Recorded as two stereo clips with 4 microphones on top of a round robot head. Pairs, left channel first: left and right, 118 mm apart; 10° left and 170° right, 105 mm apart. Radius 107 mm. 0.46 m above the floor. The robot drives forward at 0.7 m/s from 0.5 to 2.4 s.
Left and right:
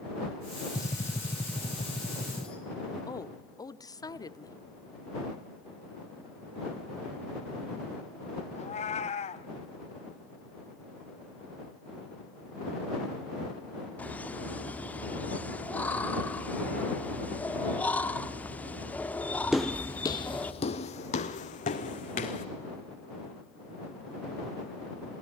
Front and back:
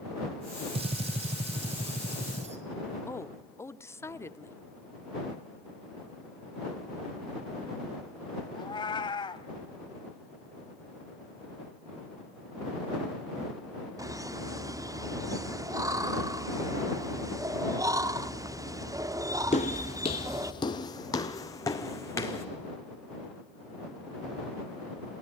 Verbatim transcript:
Oh, oh, decidedly.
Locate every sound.
0.8 s a gunshot: 155° left, 0.5 m; by 2.6 s 175° left, 1.6 m
3.1 s a woman speaking: 60° left, 1.1 m
8.6 s a cat meowing: 60° left, 1.1 m
14.0 s laughter: 160° left, 1.3 m
19.5 s footsteps: 5° right, 0.6 m; by 22.4 s 75° left, 1.8 m